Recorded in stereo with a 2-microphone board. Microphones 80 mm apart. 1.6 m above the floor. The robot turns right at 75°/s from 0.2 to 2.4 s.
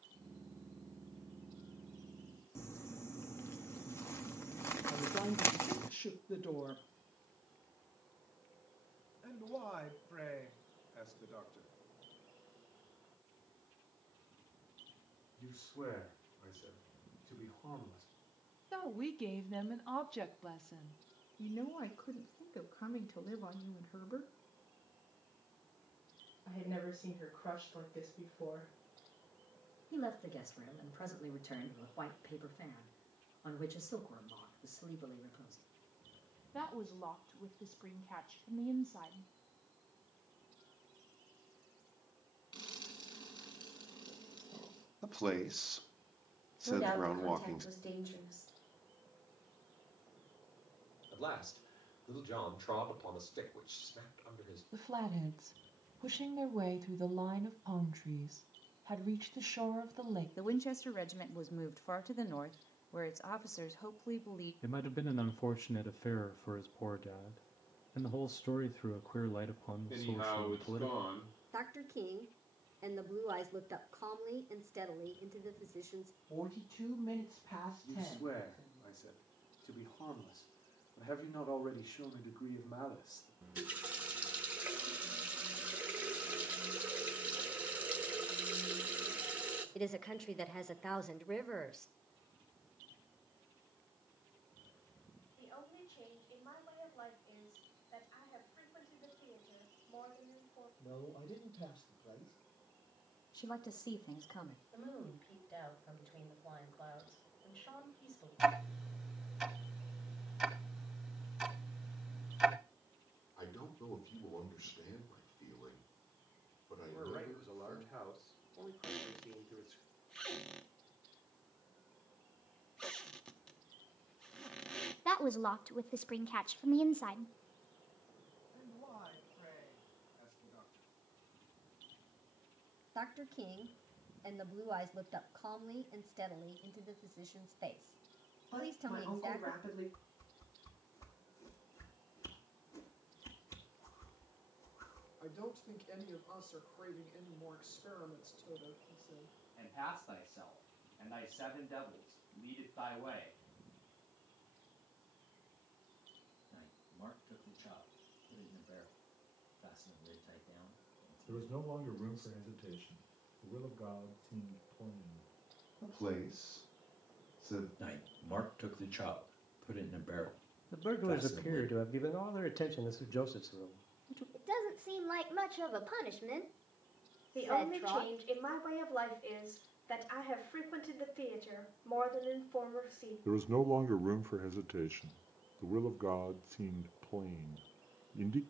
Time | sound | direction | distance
2.5 | crumpling | 35° left (ahead or behind) | 0.8 m
4.9 | a woman speaking | 20° left (ahead or behind) | 1.8 m
9.2 | a man speaking | 5° left (ahead or behind) | 1.5 m
15.4 | a man speaking | 35° left (ahead or behind) | 7.5 m
18.7 | a woman speaking | 5° left (ahead or behind) | 1.0 m
21.4 | a woman speaking | 50° left (ahead or behind) | 1.4 m
26.4 | a woman speaking | 45° left (ahead or behind) | 7 m
29.9 | a man speaking | 40° left (ahead or behind) | 3 m
36.5 | a woman speaking | 10° left (ahead or behind) | 0.9 m
42.5 | frying | 80° left | 7.5 m
45.0 | a man speaking | 5° right (ahead or behind) | 1.1 m
46.6 | a woman speaking | 40° left (ahead or behind) | 7 m
51.1 | a man speaking | 70° left (ahead or behind) | 4.5 m
54.7 | a woman speaking | 45° right (ahead or behind) | 1.1 m
60.4 | a woman speaking | 40° left (ahead or behind) | 0.8 m
64.6 | a man speaking | 40° left (ahead or behind) | 0.6 m
69.9 | a man speaking | 50° left (ahead or behind) | 3.5 m
71.5 | a woman speaking | 40° right (ahead or behind) | 0.9 m
76.3 | a woman speaking | 45° left (ahead or behind) | 8 m
77.8 | a man speaking | 60° left (ahead or behind) | 3.5 m
83.4 | a running tap | 20° right (ahead or behind) | 1.3 m
89.8 | a woman speaking | 5° left (ahead or behind) | 1.1 m
95.4 | a woman speaking | 45° left (ahead or behind) | 7.5 m
100.8 | a man speaking | 75° left (ahead or behind) | 7 m
103.3 | a woman speaking | 60° left (ahead or behind) | 1.6 m
104.7 | a woman speaking | 10° left (ahead or behind) | 6.5 m
108.4 | ticking | centre (ahead or behind) | 1.4 m
113.4 | a man speaking | 50° left (ahead or behind) | 4.5 m
116.9 | a man speaking | centre (ahead or behind) | 4 m
118.8 | a squeak | 10° left (ahead or behind) | 0.7 m
125.0 | a woman speaking | 15° left (ahead or behind) | 0.5 m
128.5 | a man speaking | 50° left (ahead or behind) | 8.5 m
132.9 | a woman speaking | 45° right (ahead or behind) | 0.7 m
138.5 | a woman speaking | 65° left (ahead or behind) | 9.5 m
139.9 | a whoosh | 45° left (ahead or behind) | 1.8 m
145.2 | a woman speaking | 15° left (ahead or behind) | 3.5 m
149.6 | a man speaking | 45° left (ahead or behind) | 9.5 m
156.5 | a man speaking | 50° left (ahead or behind) | 9 m
161.3 | a man speaking | 10° right (ahead or behind) | 3 m
165.8 | a man speaking | 20° left (ahead or behind) | 3 m
167.8 | a man speaking | 20° left (ahead or behind) | 3 m
170.7 | a man speaking | 50° left (ahead or behind) | 1.0 m
174.3 | a woman speaking | 20° right (ahead or behind) | 1.5 m
177.3 | a woman speaking | 25° left (ahead or behind) | 4.5 m
183.2 | a man speaking | 30° right (ahead or behind) | 0.6 m